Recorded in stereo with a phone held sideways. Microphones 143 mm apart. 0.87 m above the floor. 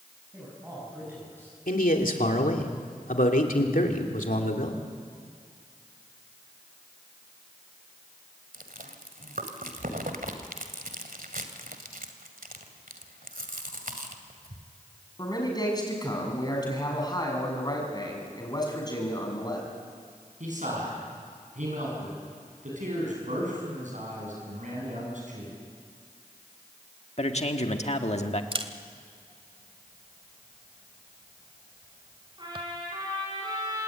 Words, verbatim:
India is far away. About eighteen thirty was long ago. For many days to come, we are to have Ohio on the right bank and West Virginia on the left. He sighed. He melted. The tears burst from his eyes and ran down his cheek. Better change your metabolism back.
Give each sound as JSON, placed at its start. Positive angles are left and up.
{"t": 0.3, "sound": "a man speaking", "side_deg": -15, "distance_m": 7.0}
{"t": 1.7, "sound": "a man speaking", "side_deg": 75, "distance_m": 3.0}
{"t": 8.5, "sound": "chewing", "side_deg": -80, "distance_m": 2.0}
{"t": 15.2, "sound": "a man speaking", "side_deg": 30, "distance_m": 6.5}
{"t": 20.4, "sound": "a man speaking", "side_deg": -60, "distance_m": 9.5}
{"t": 27.2, "sound": "a man speaking", "side_deg": 50, "distance_m": 1.7}
{"t": 28.5, "sound": "a camera shutter", "side_deg": -40, "distance_m": 1.7}
{"t": 32.4, "sound": "a trumpet", "side_deg": -30, "distance_m": 9.0}